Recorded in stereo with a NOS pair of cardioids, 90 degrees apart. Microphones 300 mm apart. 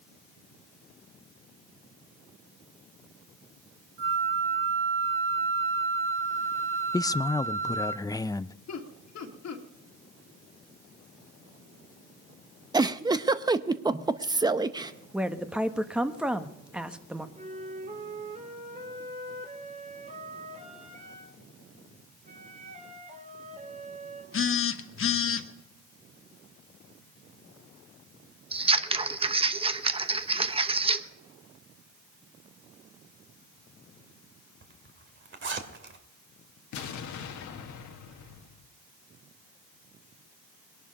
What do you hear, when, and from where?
4.0 s a flute: 45° right, 1.8 m
6.9 s a man speaking: 10° left, 0.5 m
8.7 s laughter: 65° left, 2.5 m
12.7 s a giggle: 15° right, 0.6 m
15.1 s a woman speaking: 5° right, 1.3 m
17.4 s a flute: 25° right, 2.5 m
24.3 s a phone buzzing: 45° left, 1.2 m
28.5 s scissors: 20° right, 0.9 m
34.6 s a zipper: 40° right, 2 m
36.7 s an explosion: 70° left, 1.7 m